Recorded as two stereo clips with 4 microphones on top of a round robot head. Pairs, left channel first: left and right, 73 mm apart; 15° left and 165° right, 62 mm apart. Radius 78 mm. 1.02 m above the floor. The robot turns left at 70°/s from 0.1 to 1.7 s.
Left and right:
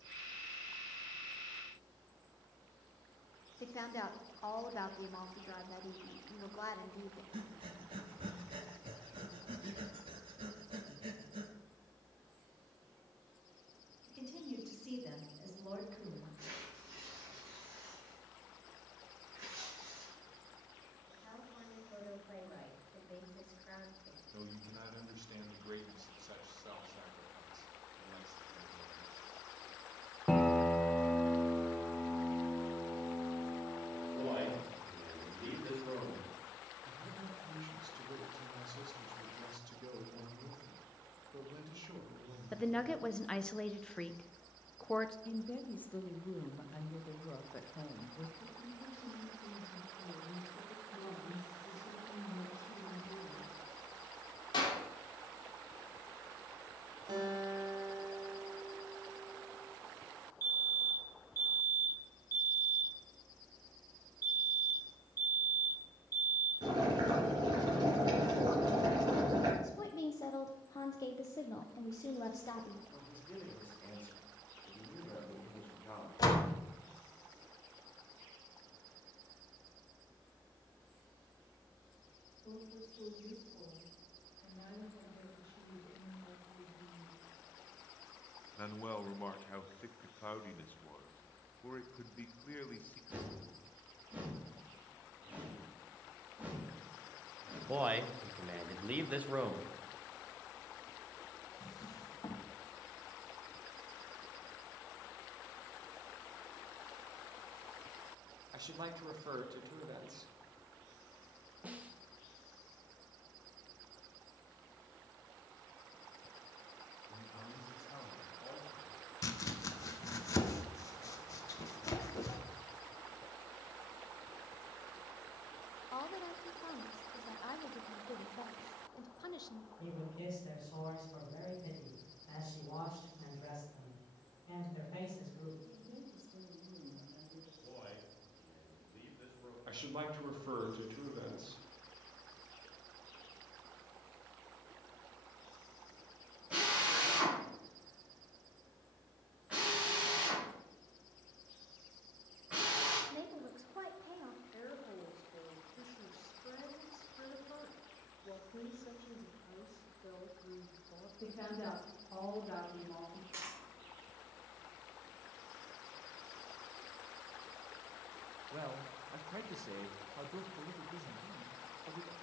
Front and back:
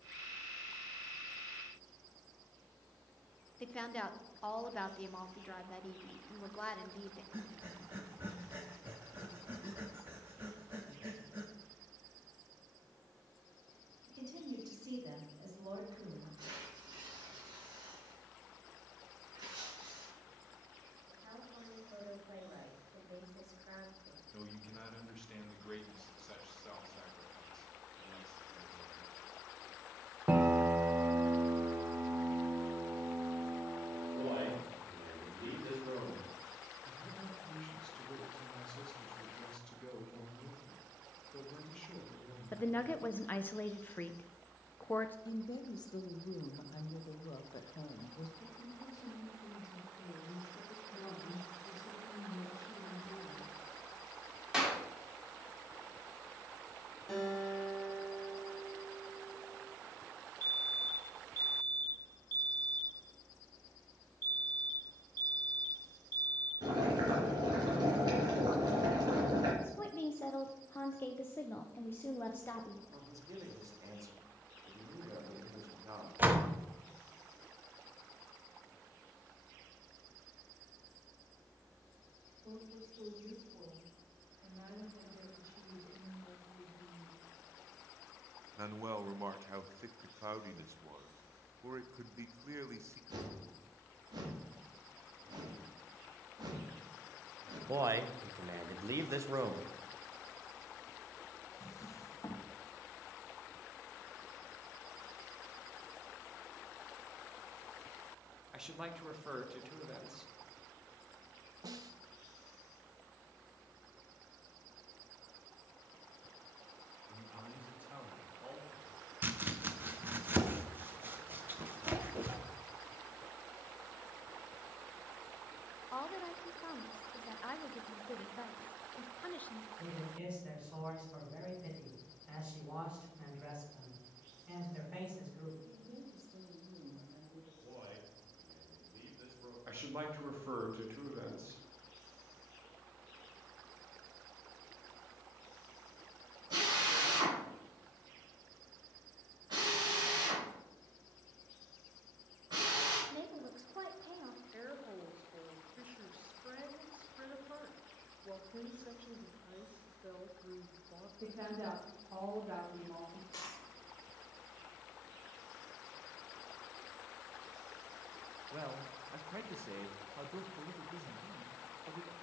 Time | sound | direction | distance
3.6 | a woman speaking | 80° left | 0.8 m
7.3 | breathing | 100° right | 0.6 m
14.1 | a woman speaking | straight behind | 2.5 m
16.4 | tearing paper | 145° right | 4 m
21.1 | a woman speaking | 170° left | 2.5 m
24.3 | a man speaking | 70° right | 1.4 m
30.3 | a piano | 165° left | 0.6 m
34.1 | a man speaking | 140° right | 4 m
36.9 | a man speaking | 65° right | 1.3 m
42.5 | a woman speaking | 20° left | 0.5 m
45.2 | a woman speaking | 20° left | 0.8 m
48.4 | a woman speaking | 50° left | 1.5 m
54.5 | a clap | 115° left | 3 m
57.1 | a guitar | 70° right | 1.9 m
60.4 | a fire alarm | 40° right | 2.5 m
66.6 | boiling | 135° right | 3 m
69.6 | a woman speaking | 65° left | 0.8 m
72.9 | a man speaking | 160° left | 1.8 m
76.2 | a door slam | 130° left | 1.0 m
82.4 | a woman speaking | 150° left | 5 m
88.6 | a man speaking | 155° left | 0.6 m
93.1 | a whoosh | 160° right | 1.7 m
97.7 | a man speaking | 155° right | 0.7 m
101.6 | a drawer | 55° left | 0.7 m
108.5 | a man speaking | 85° right | 1.0 m
111.6 | a snare drum | 160° right | 0.6 m
117.1 | a man speaking | 125° left | 2.0 m
119.2 | chopping | 135° left | 0.7 m
125.9 | a woman speaking | 75° left | 0.6 m
129.8 | a man speaking | 120° left | 4.5 m
135.7 | a woman speaking | 130° right | 1.7 m
137.6 | a man speaking | 155° left | 3 m
139.7 | a man speaking | 110° right | 1.5 m
146.5 | a drill | 165° right | 4 m
153.1 | a woman speaking | 140° right | 0.9 m
154.5 | a woman speaking | 125° left | 1.2 m
161.2 | a woman speaking | 150° left | 1.7 m
163.3 | a dropped coin | 35° right | 1.1 m
168.5 | a man speaking | 125° right | 0.7 m